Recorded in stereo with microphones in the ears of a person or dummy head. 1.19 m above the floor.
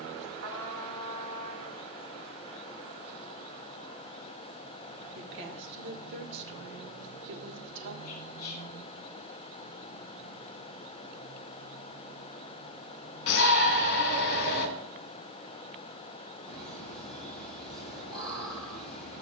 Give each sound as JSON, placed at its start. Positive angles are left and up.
{"t": 0.4, "sound": "a trumpet", "side_deg": -70, "distance_m": 2.0}
{"t": 5.2, "sound": "a woman speaking", "side_deg": -65, "distance_m": 1.5}
{"t": 8.1, "sound": "whispering", "side_deg": 35, "distance_m": 1.7}
{"t": 13.3, "sound": "a shout", "side_deg": 60, "distance_m": 2.0}
{"t": 16.5, "sound": "laughter", "side_deg": 5, "distance_m": 6.0}